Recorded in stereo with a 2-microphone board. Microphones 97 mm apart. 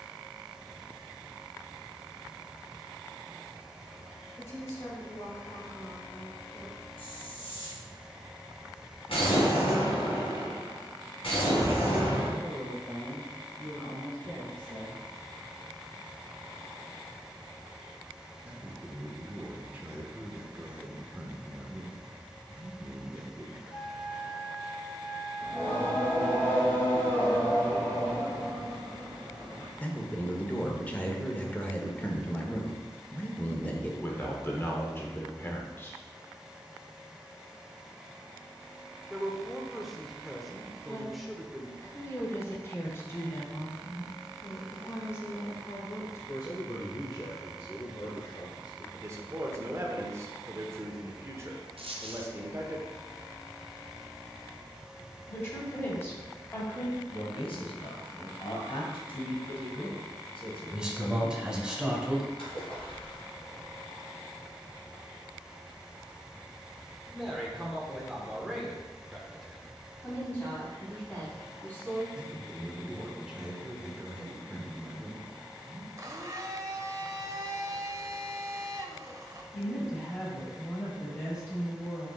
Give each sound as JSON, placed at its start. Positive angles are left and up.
{"t": 4.4, "sound": "a woman speaking", "side_deg": 30, "distance_m": 2.0}
{"t": 7.0, "sound": "a hiss", "side_deg": 70, "distance_m": 1.9}
{"t": 9.1, "sound": "an explosion", "side_deg": 75, "distance_m": 3.0}
{"t": 12.4, "sound": "a man speaking", "side_deg": 50, "distance_m": 3.0}
{"t": 18.4, "sound": "a man speaking", "side_deg": -15, "distance_m": 0.8}
{"t": 23.7, "sound": "a flute", "side_deg": 80, "distance_m": 1.5}
{"t": 25.4, "sound": "singing", "side_deg": 15, "distance_m": 2.5}
{"t": 29.8, "sound": "a man speaking", "side_deg": 15, "distance_m": 0.9}
{"t": 34.0, "sound": "a man speaking", "side_deg": 25, "distance_m": 1.1}
{"t": 39.1, "sound": "a woman speaking", "side_deg": 0, "distance_m": 0.9}
{"t": 40.9, "sound": "a woman speaking", "side_deg": 30, "distance_m": 1.3}
{"t": 46.3, "sound": "a man speaking", "side_deg": 45, "distance_m": 1.5}
{"t": 48.9, "sound": "a man speaking", "side_deg": -30, "distance_m": 0.8}
{"t": 51.8, "sound": "a dropped coin", "side_deg": -75, "distance_m": 2.0}
{"t": 55.3, "sound": "a woman speaking", "side_deg": 25, "distance_m": 1.8}
{"t": 57.1, "sound": "a man speaking", "side_deg": 65, "distance_m": 2.0}
{"t": 60.7, "sound": "a man speaking", "side_deg": -10, "distance_m": 1.5}
{"t": 62.4, "sound": "a splash", "side_deg": 70, "distance_m": 2.5}
{"t": 67.1, "sound": "a man speaking", "side_deg": 0, "distance_m": 1.2}
{"t": 70.0, "sound": "a woman speaking", "side_deg": 20, "distance_m": 3.0}
{"t": 72.2, "sound": "a man speaking", "side_deg": -10, "distance_m": 1.2}
{"t": 76.0, "sound": "a blender", "side_deg": -35, "distance_m": 0.6}
{"t": 79.5, "sound": "a woman speaking", "side_deg": 30, "distance_m": 1.7}